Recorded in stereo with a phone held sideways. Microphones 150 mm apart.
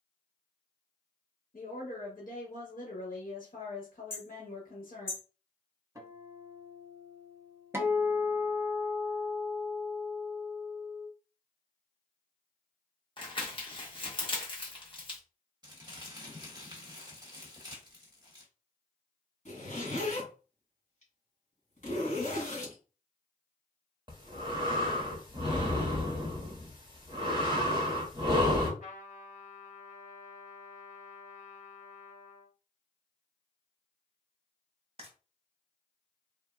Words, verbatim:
The order of the day was literally, as far as colored men were concerned.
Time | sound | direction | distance
1.5 | a woman speaking | 65° left (ahead or behind) | 1.1 m
4.1 | hammering | 40° left (ahead or behind) | 1.0 m
6.0 | a guitar | 20° right (ahead or behind) | 0.8 m
7.7 | a guitar | 15° right (ahead or behind) | 0.5 m
13.2 | crumpling | 35° left (ahead or behind) | 1.2 m
15.6 | crumpling | 25° right (ahead or behind) | 1.2 m
19.4 | a zipper | 55° left (ahead or behind) | 2.5 m
24.1 | breathing | 30° right (ahead or behind) | 1.1 m
28.8 | a trumpet | 55° left (ahead or behind) | 2.5 m
35.0 | frying | 40° right (ahead or behind) | 0.9 m